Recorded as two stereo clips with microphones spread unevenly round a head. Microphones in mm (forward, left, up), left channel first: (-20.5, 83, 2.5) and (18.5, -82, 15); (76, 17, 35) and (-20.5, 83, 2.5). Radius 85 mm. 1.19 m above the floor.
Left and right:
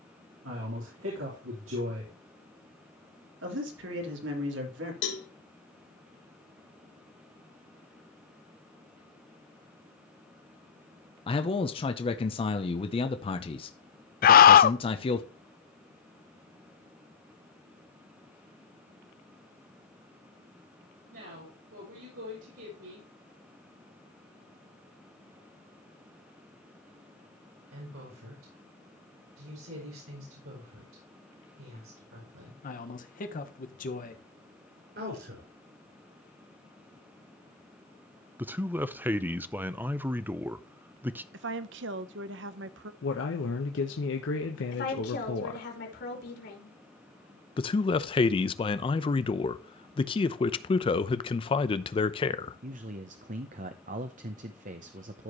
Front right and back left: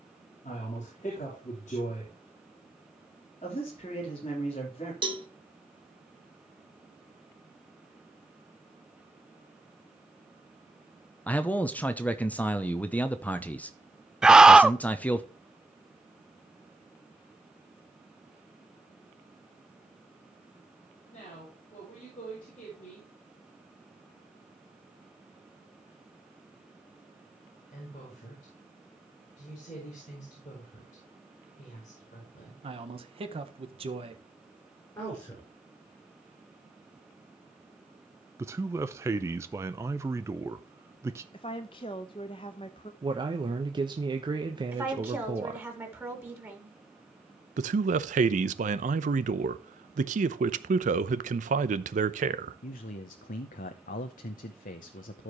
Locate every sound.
0.4 s a man speaking: 85° right, 3.5 m
3.4 s a man speaking: 95° right, 3 m
5.0 s a cowbell: 105° left, 1.6 m
11.3 s a man speaking: 50° left, 0.8 m
14.2 s a scream: 60° left, 0.6 m
21.1 s a woman speaking: 95° right, 6 m
27.7 s a woman speaking: 85° right, 5 m
32.6 s a man speaking: 135° left, 1.4 m
35.0 s a man speaking: 110° right, 5.5 m
38.4 s a man speaking: 160° right, 0.6 m
41.3 s a woman speaking: 100° right, 0.8 m
43.0 s a man speaking: 100° left, 1.0 m
44.7 s a woman speaking: 75° left, 3.5 m
47.6 s a man speaking: 165° left, 0.7 m
52.6 s a man speaking: 30° right, 0.7 m